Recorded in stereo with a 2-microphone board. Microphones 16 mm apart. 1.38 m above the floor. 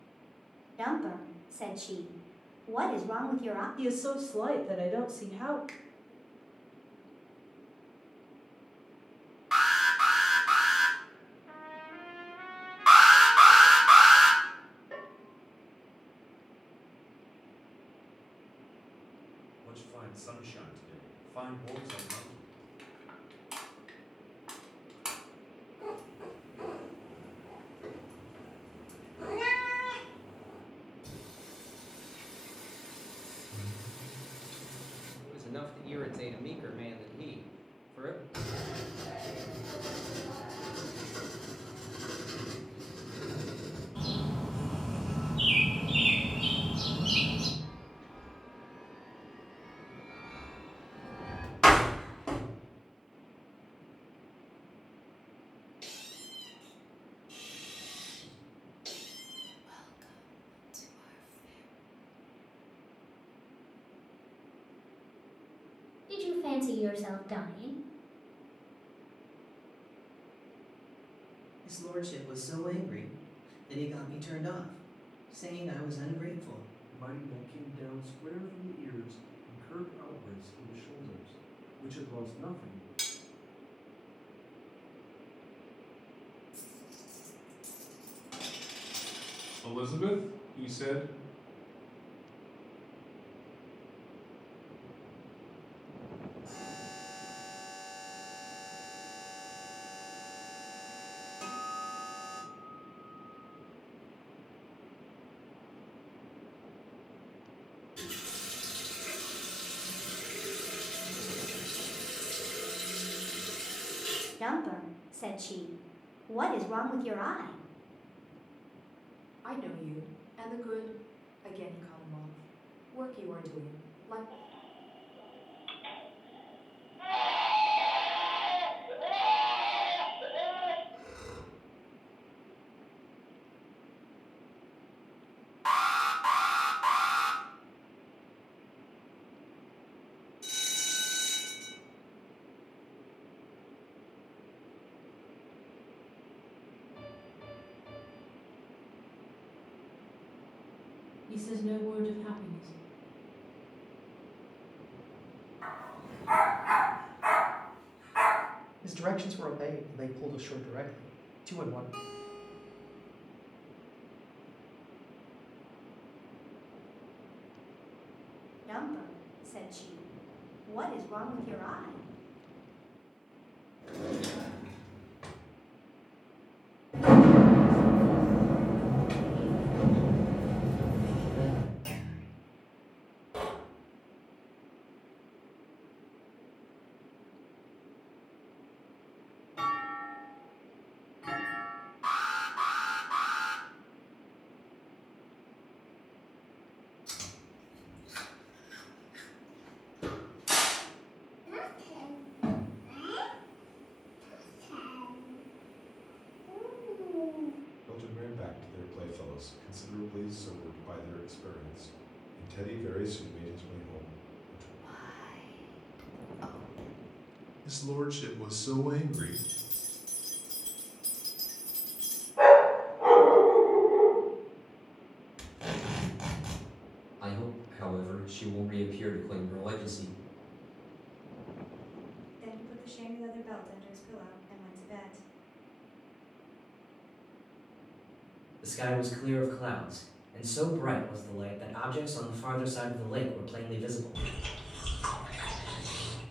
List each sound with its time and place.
0.8 s a woman speaking: 65° right (ahead or behind), 0.7 m
3.8 s a woman speaking: 50° right (ahead or behind), 0.7 m
5.7 s a finger snap: 20° right (ahead or behind), 0.6 m
9.5 s an alarm: 25° right (ahead or behind), 0.6 m
11.5 s a trumpet: 5° left (ahead or behind), 0.5 m
12.9 s an alarm: 35° right (ahead or behind), 1.1 m
14.9 s a bell: centre (ahead or behind), 0.8 m
19.6 s a man speaking: 25° left (ahead or behind), 0.9 m
21.7 s crushing: 30° right (ahead or behind), 0.9 m
25.8 s a cat meowing: 50° left (ahead or behind), 1.3 m
31.0 s singing: 60° left (ahead or behind), 1.7 m
35.2 s a man speaking: 50° right (ahead or behind), 0.5 m
38.3 s writing: 60° left (ahead or behind), 1.3 m
44.0 s a bird: 50° left (ahead or behind), 1.5 m
47.6 s a chime: 40° left (ahead or behind), 1.1 m
51.6 s a door slam: 65° left (ahead or behind), 1.0 m
55.8 s a squeak: 60° left (ahead or behind), 1.5 m
59.7 s whispering: 30° right (ahead or behind), 0.7 m
66.1 s a woman speaking: 25° left (ahead or behind), 0.7 m
71.7 s a man speaking: 60° left (ahead or behind), 0.8 m
76.9 s a man speaking: 75° left (ahead or behind), 1.6 m
83.0 s cutlery clinking: 5° left (ahead or behind), 0.6 m
86.5 s a dropped coin: 40° left (ahead or behind), 1.7 m
89.6 s a man speaking: 60° left (ahead or behind), 1.5 m
96.5 s a buzzer: 65° left (ahead or behind), 1.6 m
101.4 s a guitar: 45° right (ahead or behind), 0.8 m
108.0 s a running tap: 75° left (ahead or behind), 1.7 m
114.4 s a woman speaking: 45° left (ahead or behind), 0.6 m
119.4 s a woman speaking: 20° right (ahead or behind), 0.8 m
124.3 s a baby crying: 30° right (ahead or behind), 1.0 m
130.9 s breathing: 30° left (ahead or behind), 0.8 m
135.7 s an alarm: 25° left (ahead or behind), 0.6 m
140.4 s a bell: 40° left (ahead or behind), 1.2 m
146.9 s a piano: 60° left (ahead or behind), 1.9 m
151.3 s a woman speaking: 45° left (ahead or behind), 1.2 m
155.6 s a dog barking: 55° left (ahead or behind), 1.4 m
158.8 s a man speaking: 50° right (ahead or behind), 0.6 m
161.9 s a guitar: 25° left (ahead or behind), 0.9 m
168.7 s a woman speaking: 20° left (ahead or behind), 0.7 m
173.8 s a drawer: centre (ahead or behind), 1.1 m
176.9 s a door slam: 85° left, 1.8 m
181.8 s a clunk: 75° left (ahead or behind), 1.0 m
183.3 s knocking: 55° right (ahead or behind), 0.7 m
189.6 s a clunk: 75° left (ahead or behind), 1.7 m
192.0 s an alarm: 70° left (ahead or behind), 1.9 m
197.1 s chewing: 65° left (ahead or behind), 1.1 m
200.0 s a crack: 10° left (ahead or behind), 0.6 m
201.5 s a child speaking: 35° left (ahead or behind), 1.0 m
207.9 s a man speaking: 75° left (ahead or behind), 1.5 m
214.8 s whispering: 25° right (ahead or behind), 0.7 m
217.7 s a man speaking: 15° right (ahead or behind), 0.6 m
219.1 s keys jangling: 70° left (ahead or behind), 1.5 m
222.4 s a dog barking: 60° left (ahead or behind), 1.7 m
225.4 s tape being pulled: 55° right (ahead or behind), 0.8 m
227.2 s a man speaking: 75° left (ahead or behind), 1.7 m
232.4 s a woman speaking: 75° left (ahead or behind), 2.0 m
238.6 s a man speaking: 65° left (ahead or behind), 1.3 m
244.2 s chewing: 55° left (ahead or behind), 1.2 m